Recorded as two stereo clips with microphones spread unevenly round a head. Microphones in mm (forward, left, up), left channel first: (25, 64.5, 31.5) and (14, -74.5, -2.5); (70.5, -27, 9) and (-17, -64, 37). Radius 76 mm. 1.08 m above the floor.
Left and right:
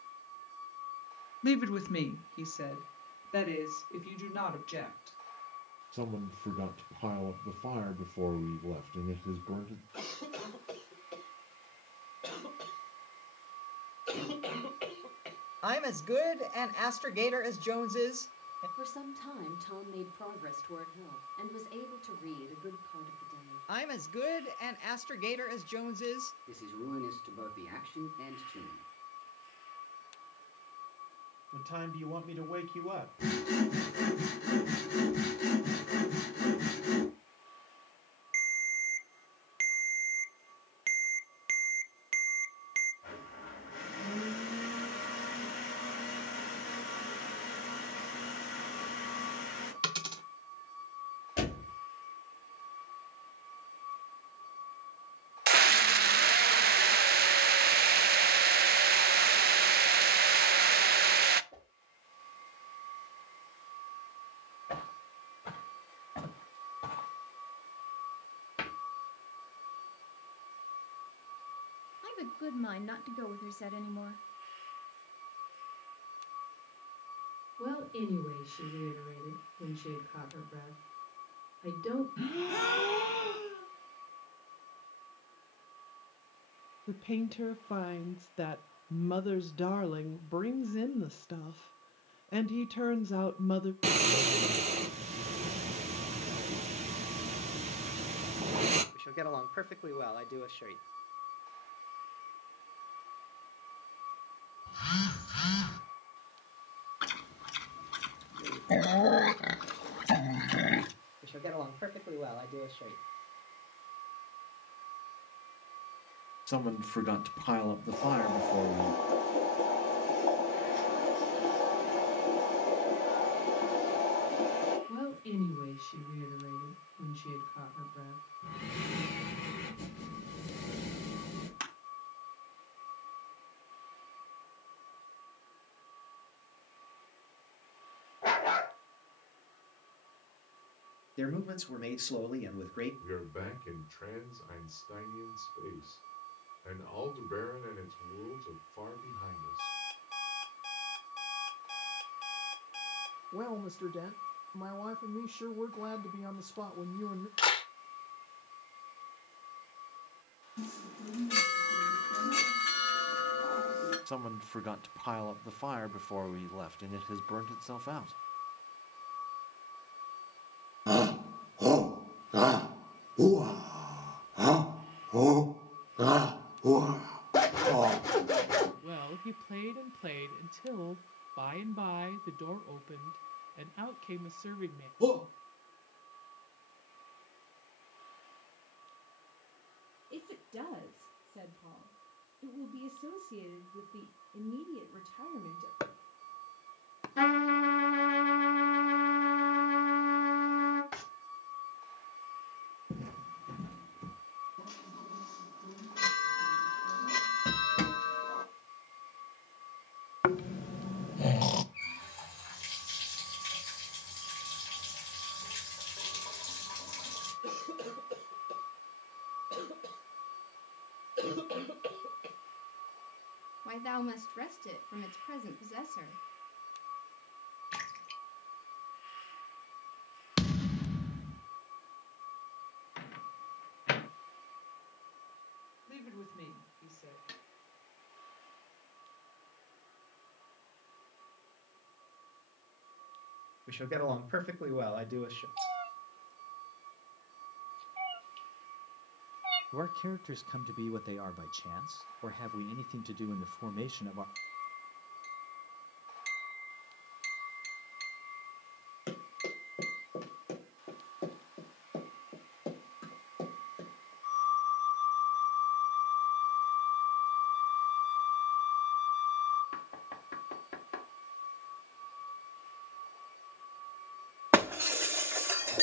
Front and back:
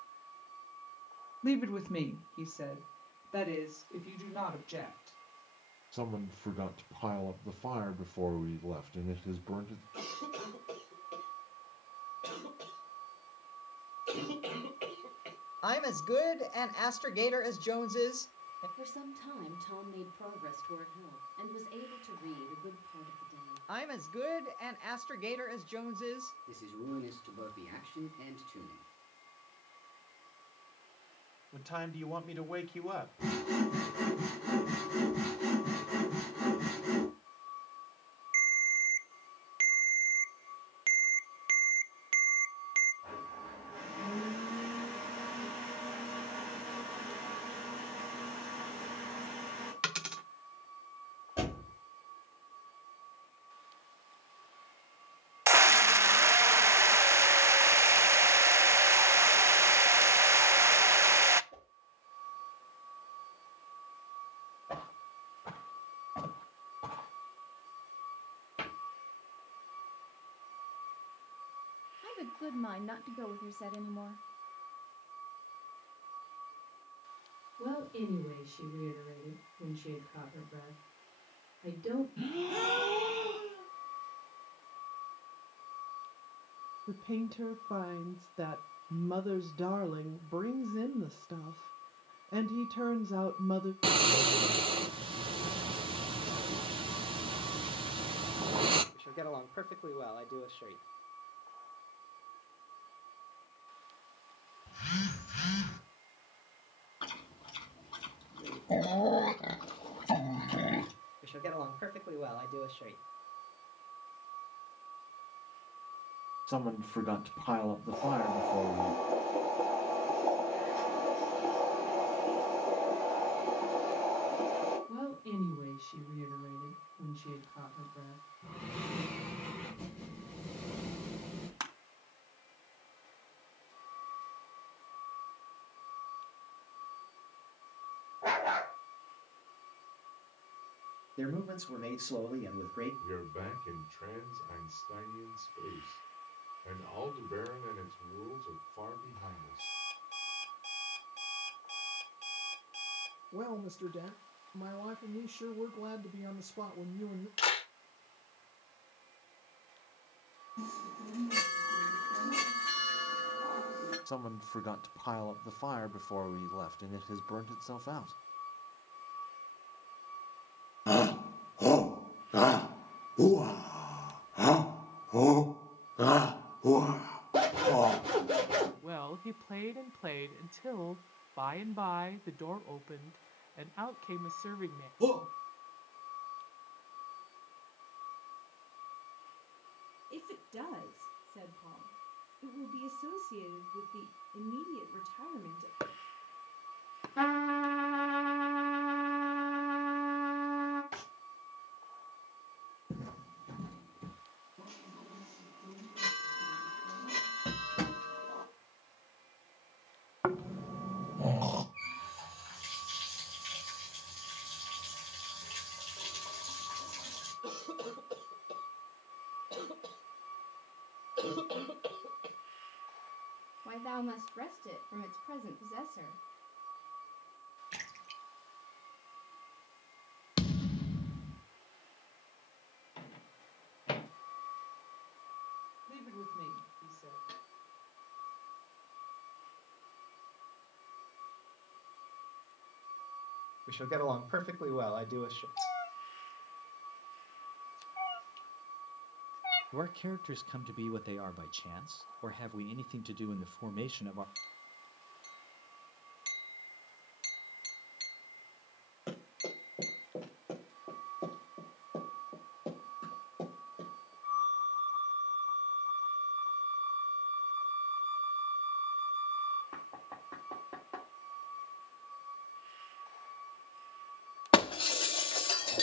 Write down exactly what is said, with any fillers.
"Leave it with me," he said. "That is, if you do not object." "Someone forgot to pile up the fire before we left, and it has burnt it." "I'm as good an astrogator as Jones is." For some time, Tom made progress toward Hill, and was able to read a good part of the day. "I'm as good an astrogator as Jones is." "This is ruinous to both the action and tuning." "What time do you want me to wake you up?" I have a good mind not to go with her set anymore. "Well, anyway," she reiterated, when she had caught her breath, "I don't..." The painter finds that Mother's darling brings in the stuff, and he turns out Mother... We shall get along perfectly well, I do assure you. We shall get along perfectly well, I do assure you. Someone forgot to pile up the fire before we... "Well, anyway," she reiterated, when she had caught her breath. Their movements were made slowly and with great... We are back in trans-Einsteinian space, and Aldebaran and its worlds are far behind us. Well, Mister Dent, my wife and me sure were glad to be on the spot when you and your... Someone forgot to pile up the fire before we left, and it has burnt itself out. Well, he played and played until, by and by, the door opened, and out came a serving man. Oh. "If it does," said Paul, "it will be associated with the immediate retirement of..." Why, thou must wrest it from its present possessor." "Leave it with me," he said. We shall get along perfectly well, I do assure. Do our characters come to be what they are by chance, or have we anything to do in the formation of our...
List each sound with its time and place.
1.4 s a woman speaking: 85° left, 0.8 m; by 5.2 s 135° left, 4 m
5.9 s a man speaking: 115° right, 1.0 m
9.9 s a cough: 175° left, 3 m
15.6 s a woman speaking: 25° right, 1.4 m
18.8 s a woman speaking: straight behind, 3 m
23.7 s a woman speaking: 110° left, 0.6 m
26.5 s a man speaking: 175° right, 2.5 m
31.5 s a man speaking: 70° right, 1.8 m
33.2 s sawing: 120° left, 3.5 m
38.3 s a ringtone: 150° right, 0.5 m
43.0 s a blender: 120° left, 3.5 m
49.8 s a dropped coin: 145° right, 0.8 m
51.4 s a door slam: 130° left, 2.5 m
55.5 s a scream: 90° right, 0.7 m
61.5 s a whoosh: 160° right, 1.8 m
64.7 s footsteps: 125° left, 5.5 m; by 67.1 s 145° left, 6 m
68.6 s a cupboard door: 150° left, 2.5 m
72.0 s a woman speaking: 110° left, 1.3 m
77.6 s a woman speaking: straight behind, 3 m
82.2 s a gasp: 150° left, 3 m
86.9 s a woman speaking: 140° left, 0.7 m
93.8 s snoring: 120° right, 0.9 m
98.9 s a man speaking: 60° left, 0.8 m
104.7 s a phone buzzing: 50° left, 1.1 m
107.0 s chewing: 80° left, 0.7 m
111.2 s a man speaking: 155° right, 1.6 m
116.5 s a man speaking: 120° left, 1.4 m
117.9 s boiling: 130° left, 4.5 m
124.9 s a woman speaking: 135° left, 3 m
128.4 s breathing: 110° left, 4.5 m
131.6 s crushing: 100° right, 2 m
138.2 s a dog barking: 140° left, 2 m
141.2 s a man speaking: 125° left, 1.9 m
143.0 s a man speaking: 155° left, 4 m
149.6 s an alarm clock: 175° left, 2.5 m
153.3 s a woman speaking: 170° right, 0.9 m
157.4 s a clap: 30° left, 0.8 m
160.6 s a chime: 135° left, 3 m
164.1 s a man speaking: 15° right, 0.8 m
170.9 s a shout: 30° right, 1.2 m
177.3 s scissors: 150° left, 1.5 m
178.8 s a woman speaking: 85° right, 0.7 m
185.0 s a shout: 145° right, 1.8 m
190.1 s a woman speaking: 145° right, 2 m
195.8 s chopping: 155° left, 0.7 m
197.2 s a trumpet: 120° left, 2.5 m
200.9 s a drawer: 170° left, 3 m
202.9 s footsteps: 130° right, 1.5 m; by 204.1 s 145° right, 2.5 m
204.6 s a chime: 150° left, 1.5 m
207.4 s a drawer: 140° left, 2.5 m
210.2 s snoring: 130° left, 0.5 m
211.7 s a running tap: 150° left, 4.5 m
217.4 s a cough: 115° right, 1.6 m
223.7 s a woman speaking: 125° left, 1.6 m
227.7 s a splash: 175° left, 1.1 m
230.4 s a thud: 25° left, 0.5 m
233.0 s a microwave: 75° left, 0.6 m
235.9 s a woman speaking: 130° left, 4.5 m
237.3 s a snare drum: 125° left, 4.5 m
243.7 s a man speaking: 110° right, 1.9 m
245.6 s a cat meowing: 35° right, 0.5 m
249.7 s a man speaking: 120° right, 0.6 m
254.3 s a clink: 125° right, 2 m
259.1 s running footsteps: 120° left, 4.5 m; by 264.1 s 155° left, 4.5 m
264.2 s a flute: 125° left, 4 m
269.7 s knocking: 130° left, 2 m
274.5 s breaking glass: 15° right, 0.9 m